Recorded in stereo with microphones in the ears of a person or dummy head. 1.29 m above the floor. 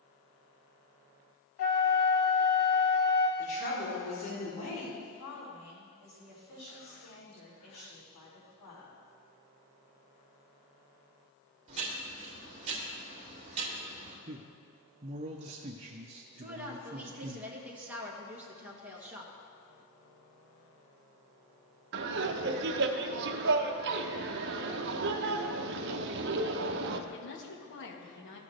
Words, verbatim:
The trouble was in the way. The following is the official standard issued by the club. B. Moral distinctions. True enough, the least taste of anything sour produced the telltale shock. It must require, do you not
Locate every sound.
1.6 s a flute: 50° left (ahead or behind), 0.8 m
3.4 s a woman speaking: 45° left (ahead or behind), 4 m
5.0 s a woman speaking: 55° left (ahead or behind), 3 m
11.7 s ticking: 35° right (ahead or behind), 2 m
14.3 s a man speaking: 30° right (ahead or behind), 0.5 m
16.4 s a woman speaking: 15° right (ahead or behind), 1.7 m
21.9 s laughter: 65° right (ahead or behind), 0.8 m
27.1 s a woman speaking: 65° left (ahead or behind), 1.4 m